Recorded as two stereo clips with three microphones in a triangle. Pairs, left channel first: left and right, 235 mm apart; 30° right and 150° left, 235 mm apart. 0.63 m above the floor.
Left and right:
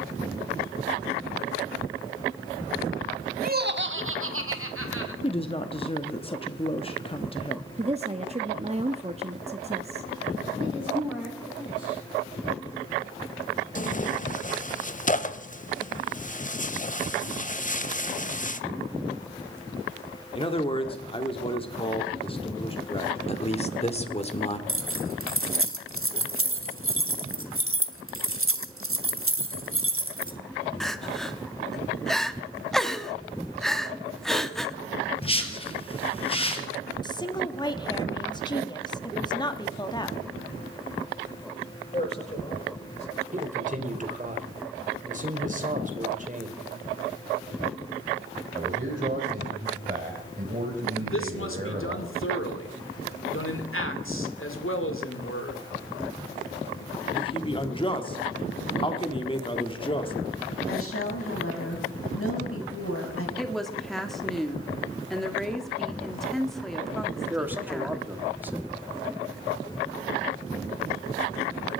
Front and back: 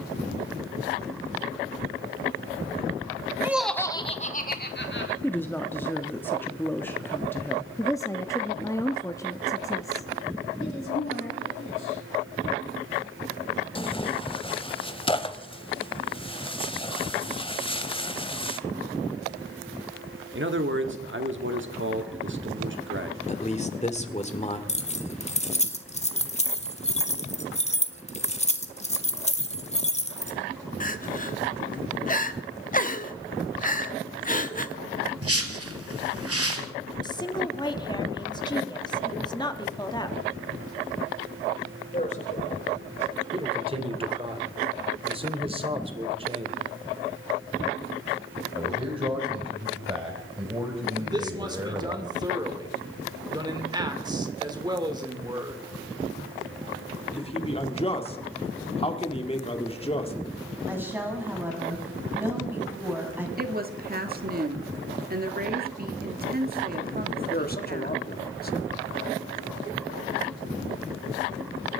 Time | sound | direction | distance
3.4 | laughter | 130° right | 1.1 m
5.2 | a woman speaking | 45° left | 0.8 m
7.8 | a woman speaking | 90° right | 0.8 m
10.6 | a woman speaking | straight ahead | 6 m
13.8 | tearing paper | 35° left | 0.7 m
20.4 | a man speaking | 150° left | 1.4 m
23.3 | a man speaking | 30° left | 1.4 m
24.7 | keys jangling | 90° right | 1.3 m
30.8 | crying | 5° left | 0.8 m
35.2 | a whoosh | 155° left | 2.5 m
37.0 | a woman speaking | 30° left | 1.2 m
41.9 | a man speaking | 30° left | 9.5 m
43.3 | a man speaking | 145° right | 1.9 m
48.5 | a man speaking | 140° right | 2.5 m
51.0 | a man speaking | 80° left | 2 m
57.2 | a man speaking | 30° left | 1.6 m
60.7 | a woman speaking | 70° left | 4.5 m
63.4 | a woman speaking | straight behind | 1.5 m
67.3 | a man speaking | 10° right | 1.5 m